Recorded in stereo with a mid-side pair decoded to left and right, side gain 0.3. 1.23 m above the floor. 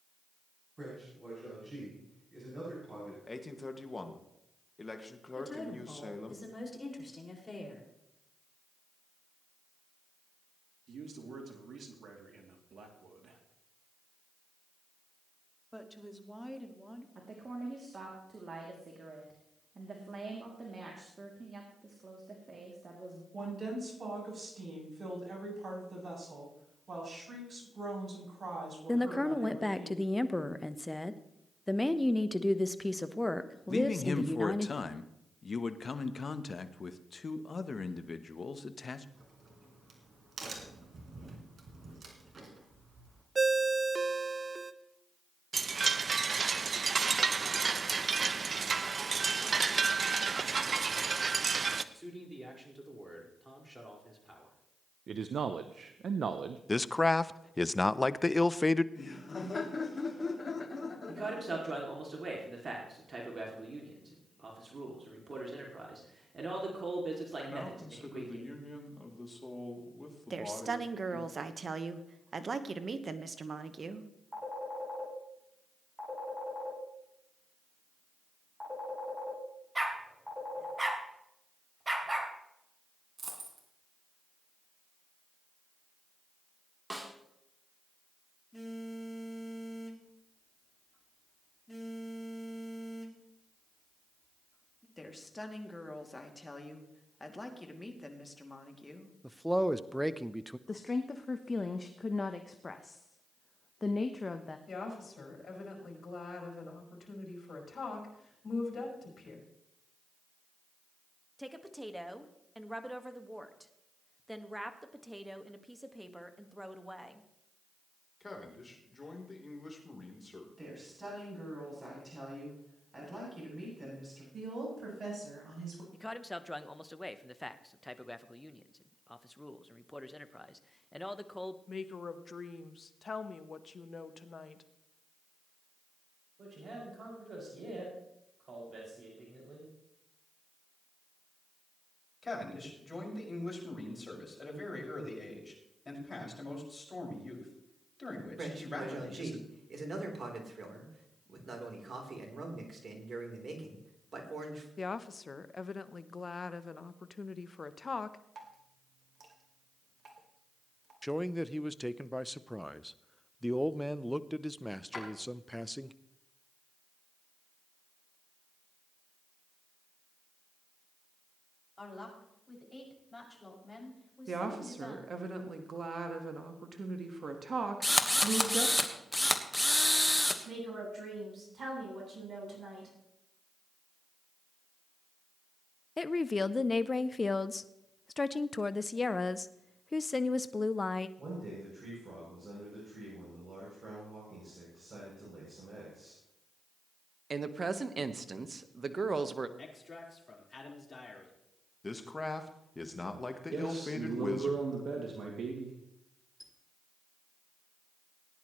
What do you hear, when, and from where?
0.8 s a man speaking: 25° right, 8 m
3.2 s a man speaking: 35° left, 1.9 m
5.4 s a woman speaking: 35° left, 5.5 m
10.9 s a man speaking: 70° right, 3 m
15.7 s a woman speaking: straight ahead, 2 m
17.1 s a woman speaking: 45° right, 3 m
23.3 s a woman speaking: 45° right, 8 m
28.9 s a woman speaking: 15° left, 1.0 m
33.7 s a man speaking: 50° left, 1.0 m
39.1 s a crack: 55° right, 3 m
43.4 s a ringtone: 40° right, 0.8 m
45.5 s a chime: 50° right, 0.7 m
51.9 s a man speaking: 15° right, 5 m
55.1 s a man speaking: 65° right, 0.7 m
56.7 s a man speaking: 25° left, 0.6 m
59.0 s laughter: 50° left, 2 m
61.1 s a man speaking: 45° right, 2.5 m
67.4 s a man speaking: 20° left, 3 m
70.3 s a woman speaking: 55° right, 1.3 m
74.3 s a phone ringing: 5° left, 7 m
79.8 s a dog barking: 25° right, 2.5 m
83.2 s a dropped coin: 50° right, 3.5 m
86.9 s a snare drum: 20° right, 3.5 m
88.5 s a phone buzzing: 5° left, 2.5 m
95.0 s a woman speaking: 25° left, 2.5 m
99.2 s a man speaking: 5° right, 0.7 m
100.7 s a woman speaking: 40° left, 0.9 m
104.7 s a woman speaking: 60° left, 5 m
111.4 s a woman speaking: 5° right, 1.7 m
118.2 s a man speaking: 35° left, 3.5 m
120.6 s a woman speaking: 25° right, 9 m
124.3 s a woman speaking: 55° right, 9 m
125.9 s a man speaking: 15° left, 1.0 m
131.7 s a woman speaking: 55° left, 1.2 m
136.4 s a man speaking: 50° right, 6.5 m
142.2 s a man speaking: 40° left, 6 m
148.4 s a man speaking: 55° right, 4 m
154.8 s a woman speaking: 45° left, 0.8 m
158.3 s dripping: 65° right, 2.5 m
161.0 s a man speaking: straight ahead, 0.6 m
164.9 s a drawer: 40° left, 5 m
171.8 s a woman speaking: 20° left, 7 m
174.3 s a woman speaking: 55° right, 1.6 m
177.8 s a drill: 10° left, 1.5 m
180.4 s a woman speaking: 55° right, 9 m
186.0 s a woman speaking: 40° left, 0.6 m
191.2 s a man speaking: 45° right, 7.5 m
197.3 s a woman speaking: 45° right, 1.2 m
199.6 s a man speaking: 45° left, 4.5 m
201.8 s a man speaking: 30° left, 1.3 m
203.5 s a man speaking: 65° right, 2.5 m
206.4 s a squeak: 10° right, 1.8 m